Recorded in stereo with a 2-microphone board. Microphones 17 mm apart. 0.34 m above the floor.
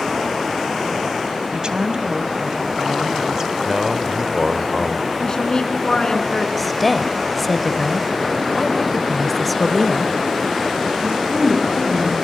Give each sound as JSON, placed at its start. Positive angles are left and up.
{"t": 1.5, "sound": "a woman speaking", "side_deg": -60, "distance_m": 2.5}
{"t": 3.6, "sound": "a man speaking", "side_deg": -15, "distance_m": 1.1}
{"t": 5.2, "sound": "a woman speaking", "side_deg": 45, "distance_m": 5.0}
{"t": 6.6, "sound": "a woman speaking", "side_deg": 0, "distance_m": 1.3}
{"t": 11.0, "sound": "a woman speaking", "side_deg": -60, "distance_m": 9.0}